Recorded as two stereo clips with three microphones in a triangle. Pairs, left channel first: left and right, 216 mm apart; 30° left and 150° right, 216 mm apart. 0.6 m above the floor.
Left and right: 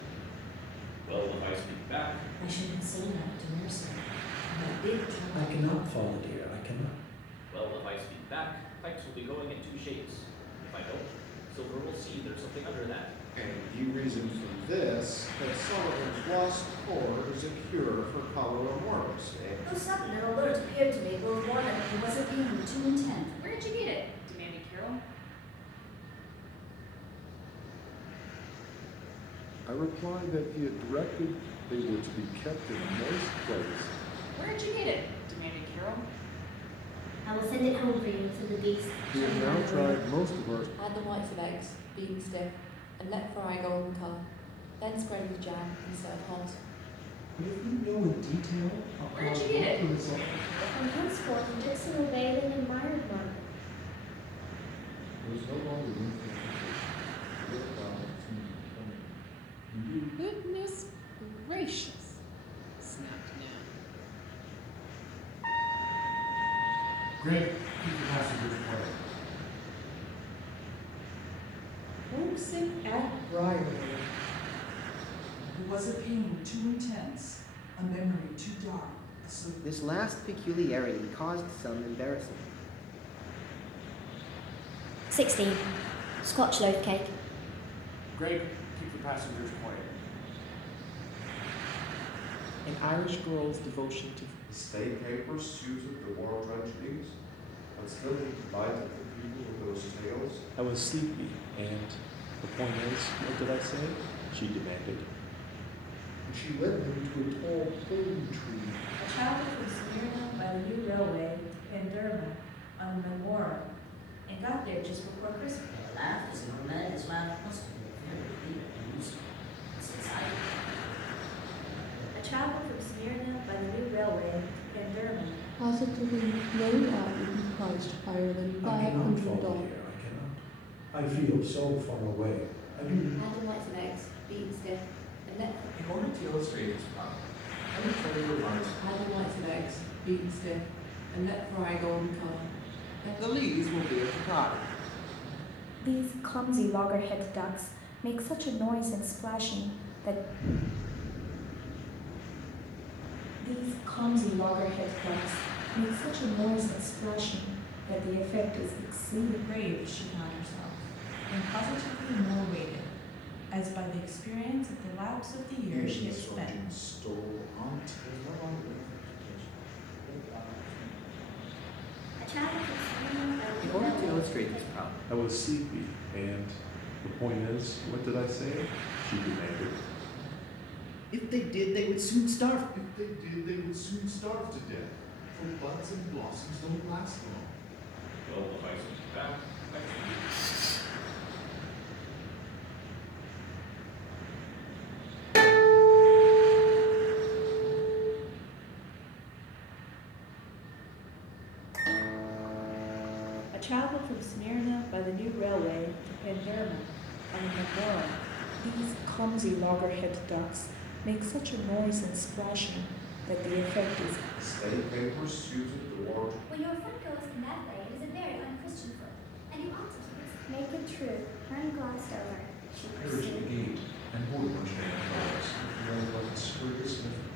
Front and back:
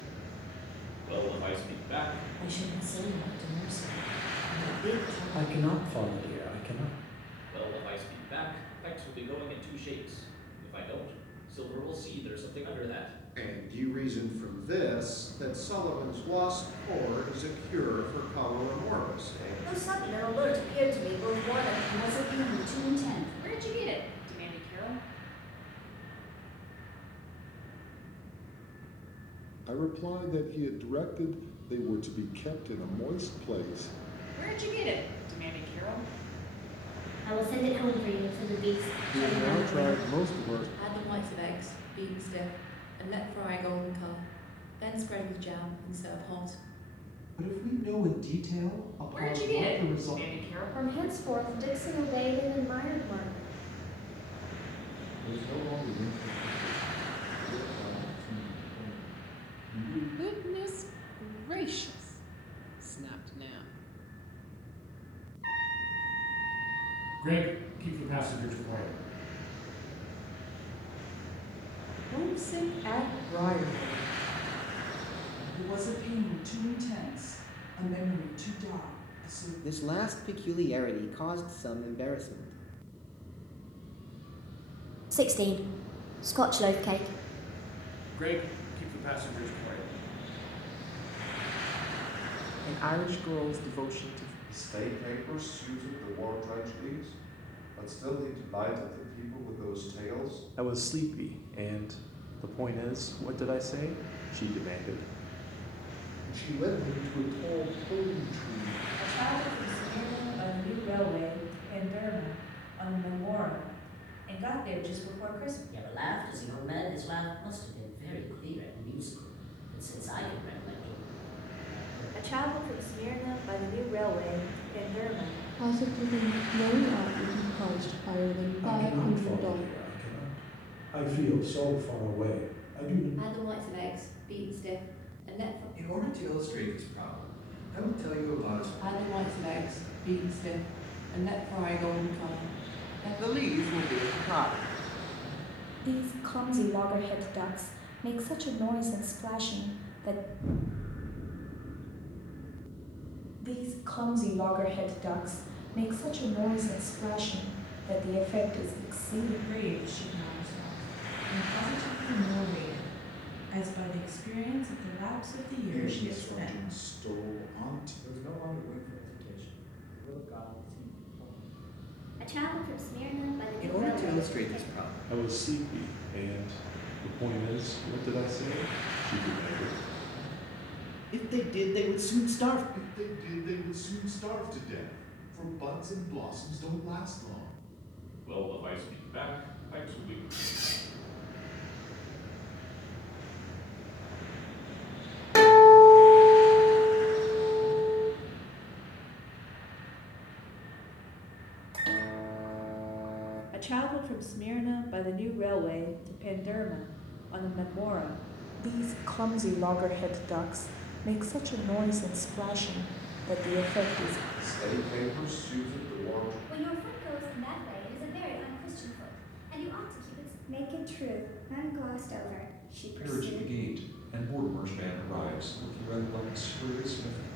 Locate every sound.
1.1 s a man speaking: 125° right, 1.7 m; by 2.2 s 100° right, 2 m
2.4 s a woman speaking: 130° left, 3 m
5.3 s a man speaking: 125° left, 1.8 m
7.5 s a man speaking: 170° left, 2.5 m
13.4 s a man speaking: 130° right, 1.4 m
19.6 s a woman speaking: 55° right, 2.5 m
21.9 s a woman speaking: 55° right, 3.5 m
23.4 s a woman speaking: 115° right, 1.0 m
29.7 s a man speaking: 15° left, 0.6 m
34.4 s a woman speaking: 145° right, 1.2 m
37.2 s a woman speaking: 60° right, 3.5 m
39.1 s a man speaking: 60° left, 0.5 m
40.8 s a woman speaking: 25° left, 1.2 m
47.4 s a man speaking: 135° left, 3 m
49.1 s a woman speaking: 110° left, 2.5 m
50.8 s a woman speaking: 145° left, 1.7 m
55.2 s a man speaking: 25° right, 2 m
60.2 s a woman speaking: 120° right, 0.6 m
65.4 s a trumpet: 15° left, 1.5 m
67.2 s a man speaking: 170° left, 3.5 m
72.1 s a woman speaking: 45° right, 1.7 m
75.6 s a woman speaking: 45° right, 4 m
79.6 s a man speaking: 10° left, 0.6 m
85.1 s a woman speaking: 95° right, 0.7 m
88.2 s a man speaking: 20° left, 1.3 m
92.7 s a woman speaking: 95° left, 0.8 m
94.5 s a man speaking: 140° left, 2.5 m
100.6 s a man speaking: 95° right, 0.6 m
106.3 s a man speaking: 140° left, 1.9 m
109.0 s a woman speaking: 100° right, 2.5 m
115.7 s a man speaking: 50° right, 4.5 m
122.2 s a woman speaking: 70° right, 1.7 m
125.6 s a woman speaking: 120° right, 0.9 m
128.6 s a man speaking: 45° right, 3.5 m
133.2 s a woman speaking: 115° right, 1.4 m
135.8 s a man speaking: 165° left, 3 m
138.8 s a woman speaking: 65° right, 4 m
143.2 s a woman speaking: 135° left, 1.0 m
145.8 s a woman speaking: 165° left, 0.9 m
150.3 s an explosion: 135° left, 2.5 m
153.4 s a woman speaking: 60° right, 3 m
159.4 s a woman speaking: straight behind, 3 m
165.7 s a man speaking: 45° left, 1.1 m
168.0 s a man speaking: 40° right, 2.5 m
172.2 s a woman speaking: 105° right, 1.5 m
173.6 s a man speaking: 10° left, 1.0 m
175.1 s a man speaking: 165° right, 1.0 m
181.1 s a man speaking: 70° left, 0.9 m
182.7 s a man speaking: 55° right, 4 m
188.3 s a man speaking: 55° right, 4.5 m
190.3 s a squeak: 45° right, 4 m
195.3 s a guitar: 45° right, 1.8 m
201.7 s a microwave: 150° right, 0.8 m
203.5 s a woman speaking: 55° left, 0.9 m
208.6 s a woman speaking: 80° right, 0.8 m
214.3 s a man speaking: 50° right, 2.5 m
216.5 s a woman speaking: 55° right, 3.5 m
220.5 s a woman speaking: 170° right, 1.4 m
223.0 s a man speaking: 150° left, 2.5 m